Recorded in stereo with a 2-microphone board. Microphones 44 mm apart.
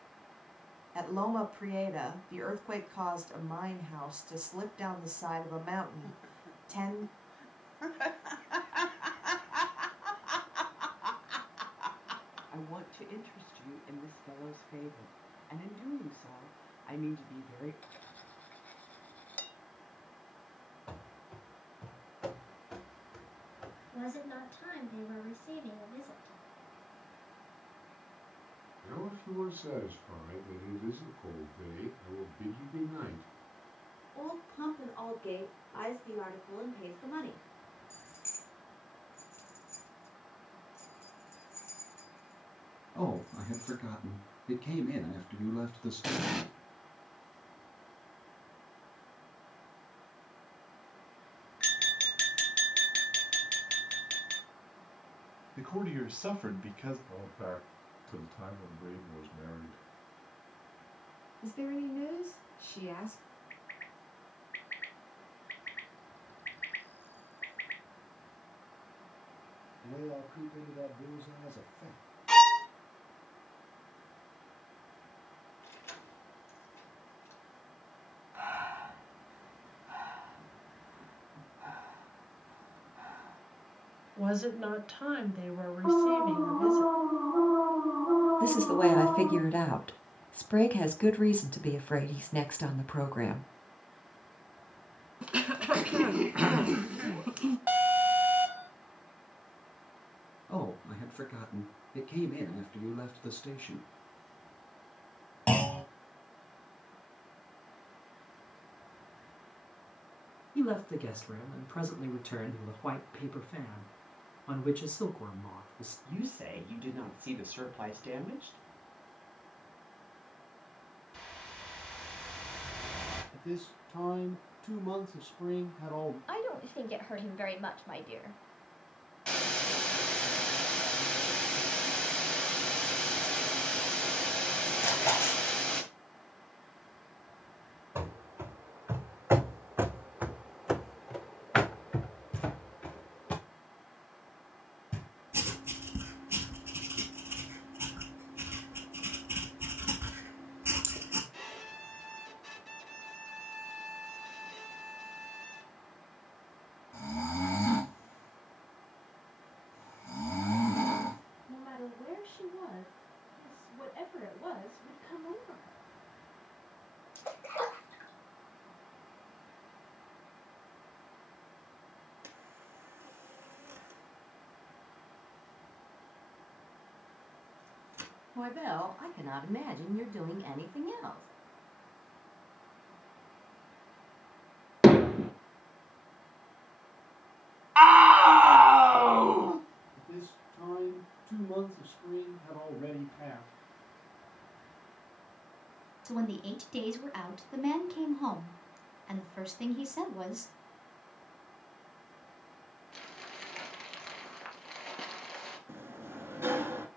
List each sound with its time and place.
0.9 s a woman speaking: 25° right (ahead or behind), 1.5 m
6.0 s laughter: 15° left (ahead or behind), 1.3 m
12.5 s a woman speaking: 35° left (ahead or behind), 1.8 m
17.8 s cutlery clinking: 40° left (ahead or behind), 0.6 m
20.9 s running footsteps: 15° left (ahead or behind), 1.0 m; by 23.8 s 5° left (ahead or behind), 2.5 m
23.9 s a woman speaking: 55° left (ahead or behind), 3.5 m
28.8 s a man speaking: 45° right (ahead or behind), 2 m
34.1 s a woman speaking: 55° left (ahead or behind), 3 m
37.9 s keys jangling: 75° left (ahead or behind), 4 m
43.0 s a man speaking: 15° left (ahead or behind), 1.8 m
46.0 s an explosion: 5° right (ahead or behind), 1.0 m
51.6 s tapping: 25° left (ahead or behind), 2.5 m
55.6 s a man speaking: 25° right (ahead or behind), 1.7 m
57.1 s a man speaking: 10° left (ahead or behind), 2.5 m
61.4 s a woman speaking: 60° left (ahead or behind), 3 m
63.5 s a bird: 55° left (ahead or behind), 0.7 m
69.8 s a man speaking: 70° left (ahead or behind), 3.5 m
72.3 s a violin: 15° left (ahead or behind), 0.6 m
75.6 s keys jangling: 75° left (ahead or behind), 3.5 m
78.3 s breathing: 50° right (ahead or behind), 1.5 m
84.2 s a woman speaking: 15° right (ahead or behind), 1.3 m
85.8 s an alarm: 5° right (ahead or behind), 2.5 m
88.4 s a woman speaking: 35° left (ahead or behind), 1.2 m
95.2 s throat clearing: 25° right (ahead or behind), 0.9 m
97.7 s an alarm: 45° right (ahead or behind), 1.0 m
100.5 s a man speaking: 35° left (ahead or behind), 2.5 m
105.5 s a clunk: 30° left (ahead or behind), 1.3 m
110.5 s a man speaking: 30° left (ahead or behind), 2.5 m
116.0 s a woman speaking: 40° right (ahead or behind), 1.9 m
121.1 s a whoosh: 20° left (ahead or behind), 2.5 m
123.3 s a man speaking: 15° left (ahead or behind), 1.6 m
126.3 s a woman speaking: 35° left (ahead or behind), 1.1 m
129.3 s a hiss: 20° left (ahead or behind), 1.7 m
134.8 s a splash: 85° left, 1.7 m
137.9 s running footsteps: 75° right (ahead or behind), 1.5 m; by 143.3 s 35° left (ahead or behind), 1.8 m
142.3 s knocking: 30° left (ahead or behind), 3.5 m
145.3 s writing: 70° right (ahead or behind), 1.5 m
151.3 s a violin: 5° left (ahead or behind), 1.2 m
156.9 s snoring: 75° left (ahead or behind), 3.5 m
161.5 s a woman speaking: 25° left (ahead or behind), 1.9 m
167.2 s a splash: 60° left (ahead or behind), 3 m
172.2 s a camera shutter: 70° right (ahead or behind), 1.4 m
178.3 s a woman speaking: 50° right (ahead or behind), 1.4 m
184.8 s hammering: 10° right (ahead or behind), 1.1 m
187.8 s a scream: 30° right (ahead or behind), 1.6 m
190.0 s a man speaking: 65° left (ahead or behind), 3.5 m
196.1 s a woman speaking: 10° right (ahead or behind), 1.8 m
202.9 s crumpling: 15° left (ahead or behind), 1.8 m
205.7 s a sliding door: 70° right (ahead or behind), 1.1 m